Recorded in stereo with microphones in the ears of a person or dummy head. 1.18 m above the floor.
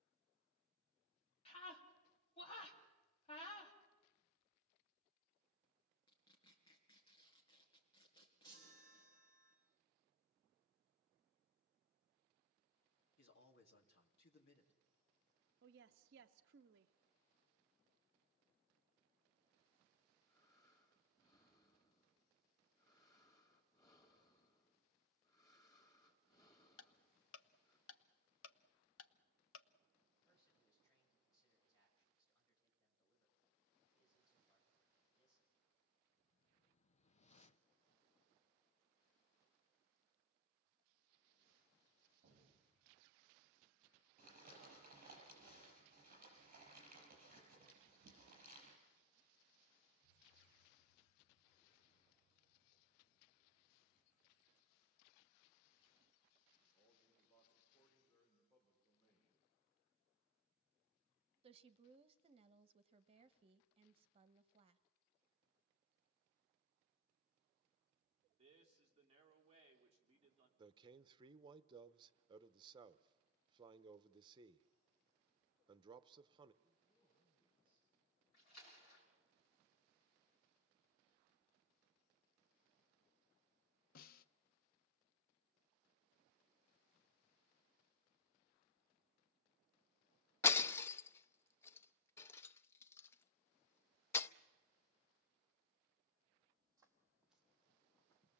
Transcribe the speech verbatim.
Ah! Wah! Ah! He's always on time, to the minute. Oh yes, yes, cruelly. Person who is trained to consider his actions, to undertake them deliberately, is insofar disciplined. So she bruised the nettles with her bare feet and spun the flax. This is the narrow way which leadeth on. There came three white doves out of the south, flying over the sea, and drops of honey.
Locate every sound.
1.4 s a scream: 35° left (ahead or behind), 3 m
6.1 s tearing paper: 30° left (ahead or behind), 3 m
8.4 s a chime: 25° left (ahead or behind), 6 m
13.2 s a man speaking: 65° left (ahead or behind), 2.5 m
15.6 s a woman speaking: 65° right (ahead or behind), 0.7 m
20.0 s breathing: 20° left (ahead or behind), 2 m
26.8 s ticking: 70° left (ahead or behind), 0.8 m
30.2 s a man speaking: 20° left (ahead or behind), 7.5 m
36.1 s a whoosh: 40° left (ahead or behind), 0.7 m
42.2 s an explosion: 40° right (ahead or behind), 8 m
44.2 s crumpling: 50° right (ahead or behind), 6.5 m
50.0 s an explosion: 25° left (ahead or behind), 4 m
56.8 s a man speaking: 20° left (ahead or behind), 4.5 m
61.4 s a woman speaking: 35° right (ahead or behind), 0.9 m
68.4 s a man speaking: 35° right (ahead or behind), 3 m
70.6 s a man speaking: 25° right (ahead or behind), 0.8 m
76.6 s a man speaking: 35° left (ahead or behind), 9.5 m
78.3 s a splash: 60° left (ahead or behind), 5 m
84.0 s a snare drum: 50° left (ahead or behind), 0.6 m
90.4 s breaking glass: 15° left (ahead or behind), 0.6 m
96.5 s footsteps: 30° right (ahead or behind), 2.5 m; by 98.4 s 20° left (ahead or behind), 3 m